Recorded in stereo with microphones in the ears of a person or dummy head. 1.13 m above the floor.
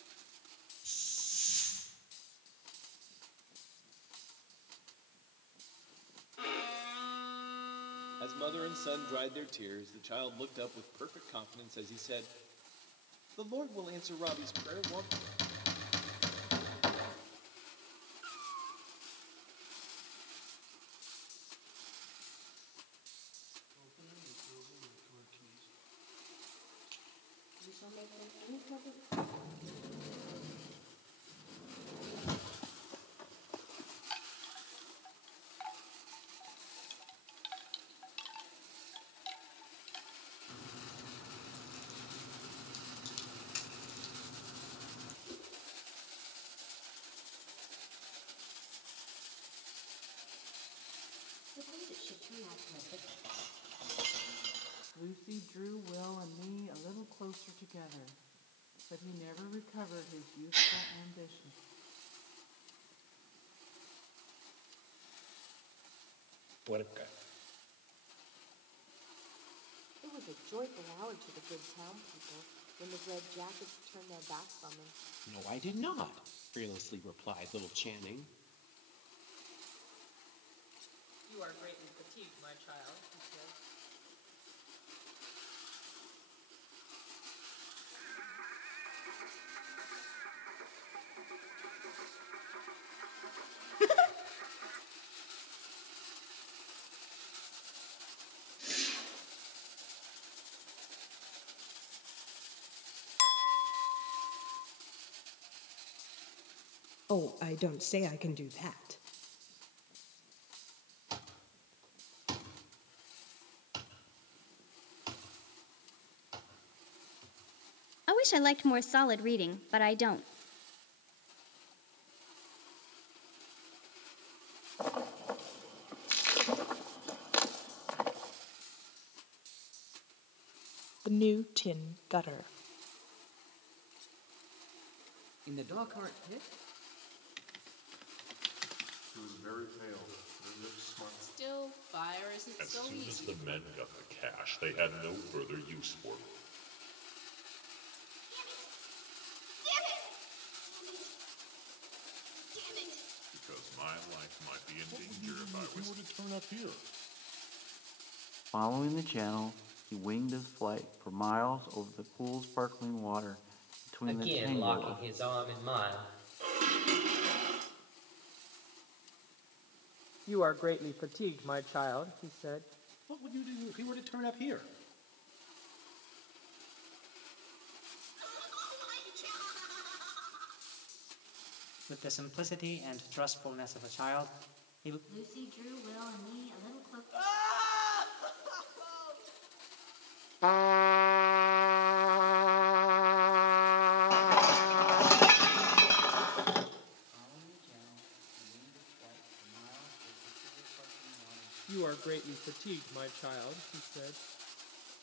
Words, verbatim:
As mother and son dried their tears, the child looked up with perfect confidence as he said, "The Lord will answer Robbie's prayer, won't he?" Suppose it should turn out to a picnic. Lucy drew Will and me a little closer together, but he never recovered his youthful ambition. Puerca. It was a joyful hour to the good town people when the red jackets turned their backs on them. "No, I did not," fearlessly replied little Channing. "You are greatly fatigued, my child," he said. Oh, I don't say I can do that. I wish I liked more solid reading, but I don't. The new tin gutter. In the Doghart pit? He was very pale, her lips smiled. Still, fire isn't so easy. As soon as the men got the cash, they had no further use for me. Damn it! Damn it! Damn it! Damn it! Because my life might be in what danger if I was... What would you do if you were to turn up here? Following the channel, he winged his flight for miles over the cool, sparkling water between Again, the tangle locking of... his arm in mine. "You are greatly fatigued, my child," he said. "What would you do if he were to turn up here?" With the simplicity and trustfulness of a child, he... Lucy drew Will and me a little closer. "You are greatly fatigued, my child," he said.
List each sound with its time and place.
0.8 s a hiss: 10° left (ahead or behind), 8.5 m
6.4 s a violin: 65° left (ahead or behind), 2.5 m
8.2 s a man speaking: 15° right (ahead or behind), 2.5 m
14.3 s hammering: 35° left (ahead or behind), 6.5 m
18.2 s a cat meowing: 75° right (ahead or behind), 3 m
23.8 s keys jangling: 25° right (ahead or behind), 6 m
27.6 s a woman speaking: 60° left (ahead or behind), 4 m
29.1 s a sliding door: 20° left (ahead or behind), 3.5 m
32.5 s running footsteps: 35° left (ahead or behind), 3 m; by 34.0 s 40° left (ahead or behind), 3.5 m
34.1 s a chime: 10° left (ahead or behind), 1.9 m
40.5 s a crack: 80° left, 4.5 m
45.2 s a whoosh: 30° left (ahead or behind), 7.5 m
51.5 s a woman speaking: 10° left (ahead or behind), 9 m
53.1 s dishes clattering: 35° right (ahead or behind), 3.5 m
55.0 s a woman speaking: 50° left (ahead or behind), 1.4 m
60.5 s a gasp: 35° right (ahead or behind), 5.5 m
66.7 s a man speaking: 35° right (ahead or behind), 1.5 m
70.0 s a woman speaking: 25° right (ahead or behind), 1.7 m
75.3 s a woman speaking: 40° left (ahead or behind), 1.6 m
81.3 s a woman speaking: 75° left (ahead or behind), 5 m
88.0 s singing: 60° right (ahead or behind), 2.5 m
93.8 s a giggle: 35° left (ahead or behind), 0.7 m
98.6 s a whoosh: 5° left (ahead or behind), 4 m
103.2 s a clink: 50° left (ahead or behind), 1.1 m
107.1 s a woman speaking: 40° left (ahead or behind), 1.0 m
111.1 s an alarm clock: 20° right (ahead or behind), 2 m
118.1 s a woman speaking: 40° left (ahead or behind), 0.5 m
124.8 s a splash: 10° left (ahead or behind), 1.7 m
131.1 s a woman speaking: 30° left (ahead or behind), 0.6 m
135.5 s a man speaking: 60° right (ahead or behind), 1.5 m
137.4 s writing: centre (ahead or behind), 0.9 m
139.1 s a man speaking: 70° left (ahead or behind), 5.5 m
141.2 s a woman speaking: 60° left (ahead or behind), 2.5 m
142.6 s a man speaking: 40° right (ahead or behind), 4 m
148.3 s a shout: 60° right (ahead or behind), 9 m
153.3 s a man speaking: 55° right (ahead or behind), 3 m
154.9 s a man speaking: 35° right (ahead or behind), 1.0 m
158.5 s a man speaking: 10° left (ahead or behind), 1.0 m
164.1 s a man speaking: 10° right (ahead or behind), 6.5 m
166.4 s dishes clattering: 45° right (ahead or behind), 1.4 m
170.3 s a woman speaking: 15° left (ahead or behind), 0.9 m
173.1 s a man speaking: 55° left (ahead or behind), 2 m
178.2 s laughter: 55° right (ahead or behind), 6.5 m
181.9 s a man speaking: 70° left (ahead or behind), 2 m
185.1 s a woman speaking: 85° left, 9.5 m
187.1 s crying: 70° left (ahead or behind), 3 m
190.4 s a trumpet: 45° left (ahead or behind), 0.9 m
194.1 s dishes clattering: 10° left (ahead or behind), 1.4 m
197.1 s a man speaking: centre (ahead or behind), 5 m
201.7 s a woman speaking: 55° left (ahead or behind), 1.0 m